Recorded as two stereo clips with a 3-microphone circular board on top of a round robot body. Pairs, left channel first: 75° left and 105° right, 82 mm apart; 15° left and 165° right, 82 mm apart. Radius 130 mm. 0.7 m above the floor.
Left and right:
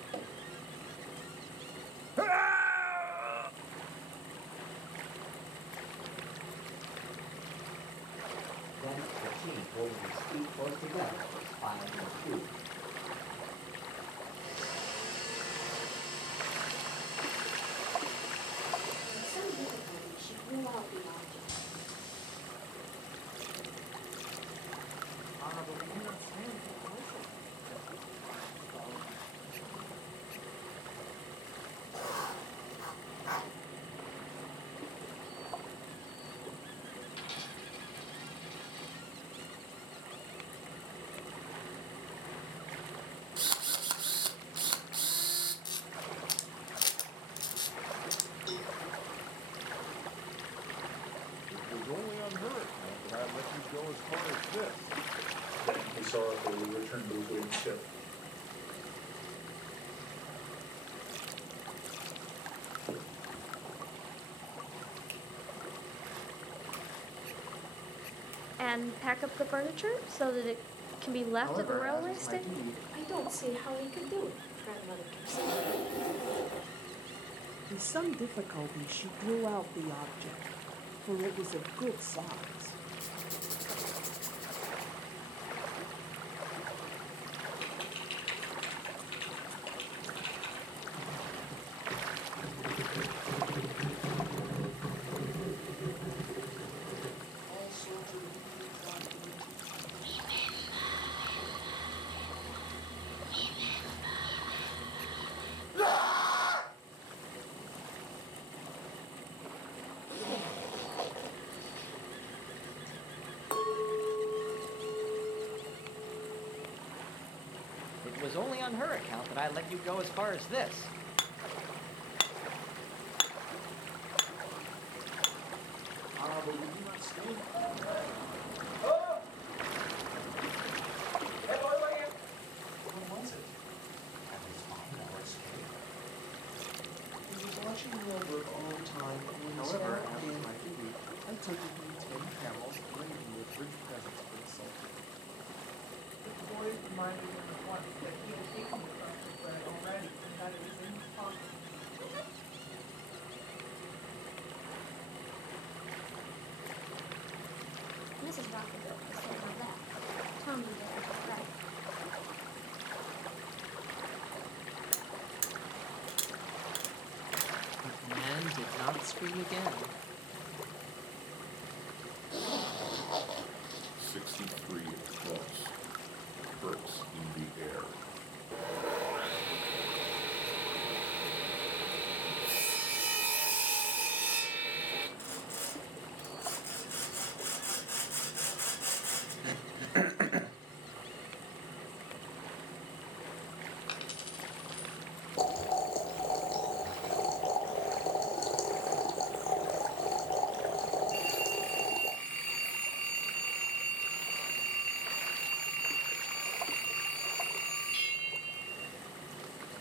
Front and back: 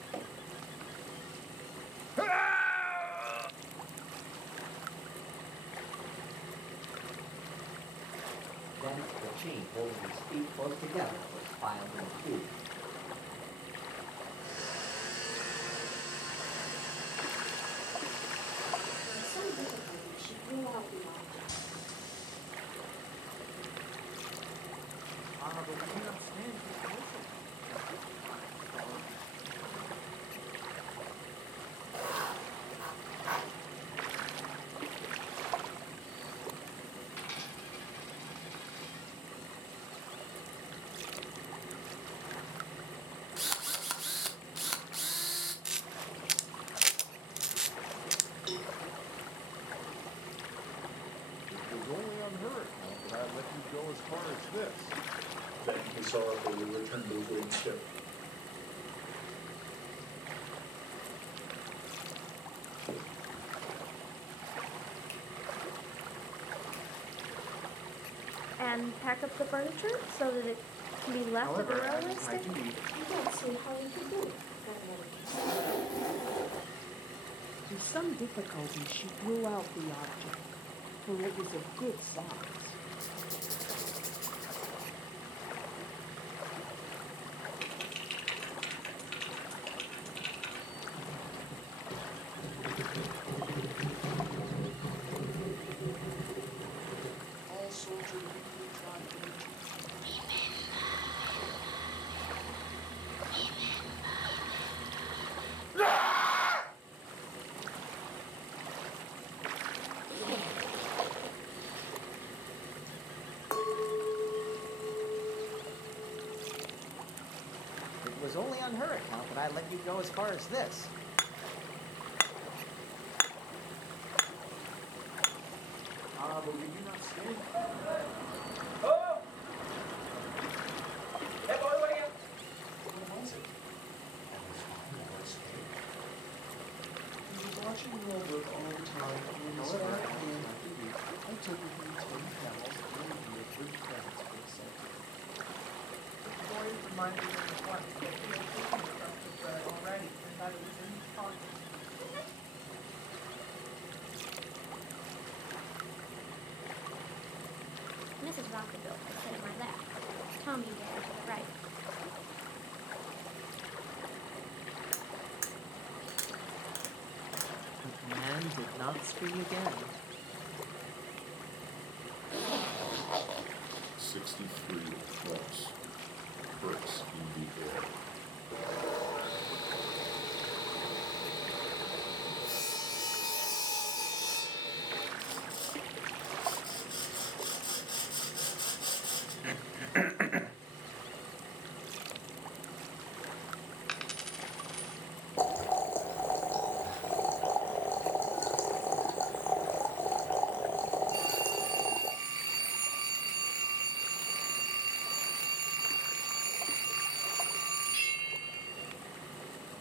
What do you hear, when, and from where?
0.1 s hammering: 95° right, 2.5 m
2.2 s a scream: 60° right, 0.7 m
8.8 s a man speaking: 110° left, 2 m
14.3 s a blender: 80° left, 5 m
19.1 s a woman speaking: 55° left, 2.5 m
21.5 s frying: 50° left, 0.7 m
25.4 s a man speaking: 135° left, 1.4 m
31.9 s writing: 120° left, 3 m
37.1 s a dropped coin: 80° left, 3.5 m
43.4 s a drill: 75° right, 1.0 m
45.6 s a camera shutter: 110° left, 0.7 m
48.5 s a cowbell: 115° left, 1.6 m
51.5 s a man speaking: 35° left, 0.9 m
55.6 s a man speaking: 145° left, 3.5 m
57.4 s tearing paper: 155° left, 0.6 m
62.9 s a finger snap: 45° right, 1.5 m
68.6 s a woman speaking: 25° right, 0.9 m
71.4 s a man speaking: 90° left, 1.6 m
72.9 s a woman speaking: 15° right, 3 m
75.2 s a zipper: 60° left, 3 m
77.7 s a woman speaking: 50° right, 0.7 m
83.0 s a squeak: 65° left, 4 m
87.6 s typing on a keyboard: 95° left, 4 m
91.0 s cutlery clinking: 5° left, 2 m
97.5 s a man speaking: 100° left, 2 m
99.7 s whispering: 130° right, 1.2 m
105.8 s a scream: 85° left, 1.6 m
110.1 s a zipper: 135° left, 1.7 m
113.5 s a clink: 65° left, 1.0 m
118.0 s a man speaking: 5° left, 1.1 m
121.2 s hammering: 80° left, 0.8 m
126.2 s a man speaking: 95° right, 2.5 m
127.5 s a shout: 125° left, 3 m
132.8 s a man speaking: 20° left, 4.5 m
137.3 s a woman speaking: 45° left, 3.5 m
139.6 s a man speaking: 20° left, 1.8 m
146.2 s a woman speaking: 90° left, 4.5 m
152.0 s a giggle: 50° right, 2 m
158.2 s a woman speaking: 120° left, 1.6 m
164.9 s cutlery clinking: 105° right, 0.6 m
167.8 s a woman speaking: 160° left, 0.7 m
172.3 s a zipper: 85° left, 2.0 m
174.0 s a man speaking: 175° right, 1.7 m
178.5 s sawing: 35° right, 0.8 m
185.2 s sawing: 15° left, 1.9 m
189.4 s throat clearing: 95° right, 0.9 m
193.9 s a dropped coin: 100° left, 0.7 m
195.4 s boiling: 80° left, 0.7 m
201.1 s a phone ringing: 150° left, 1.3 m
207.9 s a bell: 80° left, 5.5 m